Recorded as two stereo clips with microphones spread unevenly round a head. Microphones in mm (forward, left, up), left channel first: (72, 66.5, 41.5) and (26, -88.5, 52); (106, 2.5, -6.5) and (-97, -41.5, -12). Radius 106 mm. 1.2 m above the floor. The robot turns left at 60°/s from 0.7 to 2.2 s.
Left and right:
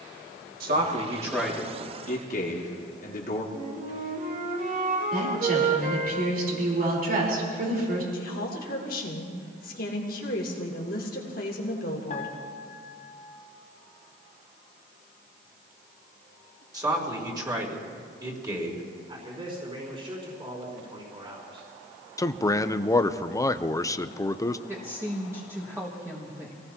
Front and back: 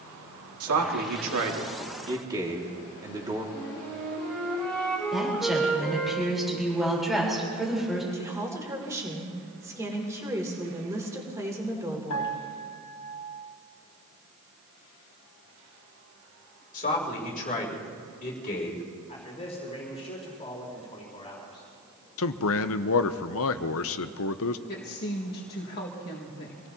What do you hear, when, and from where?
0.6 s a man speaking: 150° right, 2.5 m; by 3.4 s 120° left, 2.5 m
3.5 s a flute: 75° right, 4 m
5.1 s a woman speaking: 80° right, 4 m
8.1 s a woman speaking: 115° left, 3 m
12.1 s a piano: 30° left, 1.4 m
16.7 s a man speaking: 40° right, 3.5 m
19.1 s a man speaking: 50° right, 4.5 m
22.2 s a man speaking: 5° left, 0.7 m
24.7 s a woman speaking: 30° right, 2.0 m